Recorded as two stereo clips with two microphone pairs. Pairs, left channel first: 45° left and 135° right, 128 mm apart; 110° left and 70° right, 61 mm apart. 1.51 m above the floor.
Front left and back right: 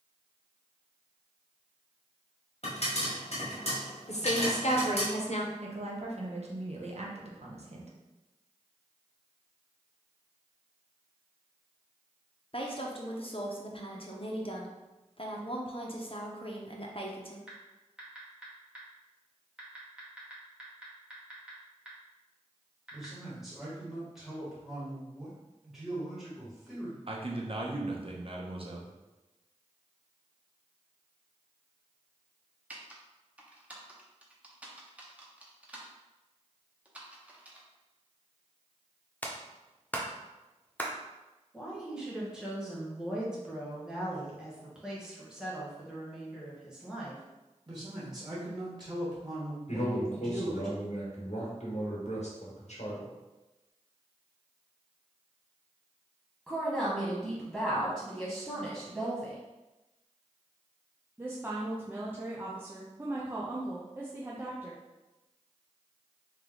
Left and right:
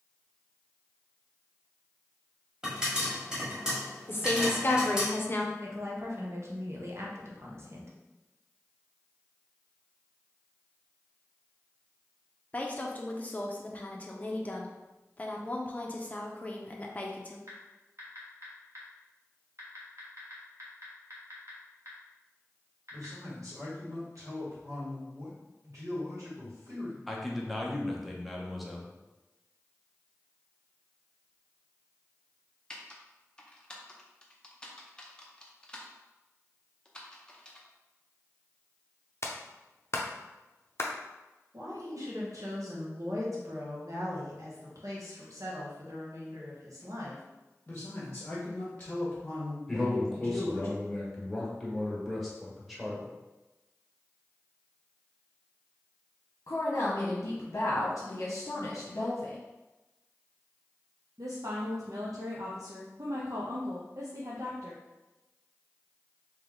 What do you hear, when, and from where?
2.6 s a pop: 5° left, 1.4 m
4.1 s a woman speaking: 65° left, 0.7 m
5.6 s a woman speaking: 105° right, 0.9 m
12.5 s a woman speaking: 60° left, 0.6 m
17.5 s typing on a keyboard: 60° right, 1.2 m
22.9 s a man speaking: 50° right, 1.9 m
27.1 s a man speaking: 160° right, 0.7 m
32.7 s typing on a keyboard: 165° left, 0.6 m
39.2 s a clap: 120° left, 0.5 m
41.5 s a woman speaking: 55° right, 1.3 m
47.7 s a man speaking: 175° left, 1.1 m
49.7 s a man speaking: 20° left, 1.4 m
56.5 s a woman speaking: 135° left, 0.8 m
61.2 s a woman speaking: 65° right, 0.6 m